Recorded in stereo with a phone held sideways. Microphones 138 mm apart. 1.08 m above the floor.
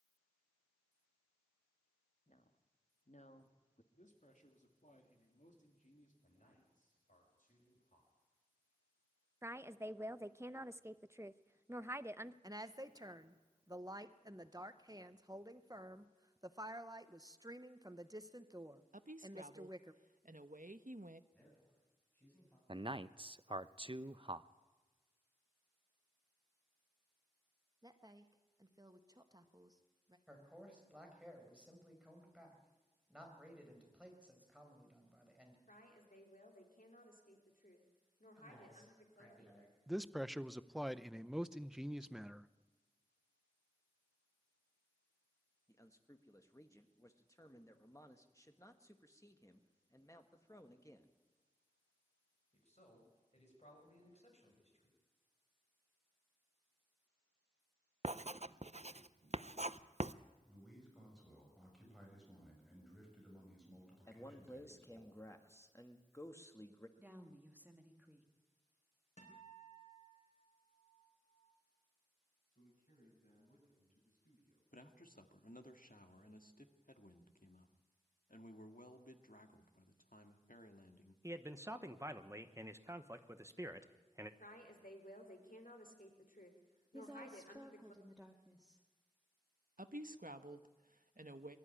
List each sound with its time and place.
2.3 s a woman speaking: 55° left (ahead or behind), 1.7 m
3.9 s a man speaking: 60° left (ahead or behind), 3 m
6.2 s a man speaking: 75° left (ahead or behind), 5 m
9.4 s a woman speaking: 20° right (ahead or behind), 0.6 m
12.4 s a woman speaking: 25° right (ahead or behind), 1.0 m
18.9 s a woman speaking: 70° right (ahead or behind), 0.9 m
21.3 s a man speaking: 10° left (ahead or behind), 9 m
22.7 s a man speaking: 40° right (ahead or behind), 0.6 m
27.8 s a woman speaking: 30° right (ahead or behind), 1.5 m
30.3 s a man speaking: 10° right (ahead or behind), 4.5 m
35.7 s a woman speaking: 80° left, 3 m
38.4 s a man speaking: 5° left (ahead or behind), 10 m
39.9 s a man speaking: 5° right (ahead or behind), 0.6 m
45.7 s a man speaking: 20° left (ahead or behind), 1.5 m
52.5 s a man speaking: 50° left (ahead or behind), 5.5 m
58.0 s writing: 50° right (ahead or behind), 0.5 m
60.5 s a man speaking: centre (ahead or behind), 7.5 m
64.1 s a man speaking: 20° left (ahead or behind), 1.7 m
67.0 s a woman speaking: 10° right (ahead or behind), 2 m
69.2 s a guitar: 65° left (ahead or behind), 4 m
72.5 s a man speaking: 70° left (ahead or behind), 9 m
74.7 s a man speaking: 85° left, 1.8 m
81.2 s a man speaking: 20° right (ahead or behind), 1.1 m
84.4 s a woman speaking: 85° left, 3 m
86.9 s a woman speaking: 5° right (ahead or behind), 2 m
89.8 s a woman speaking: 80° right, 1.1 m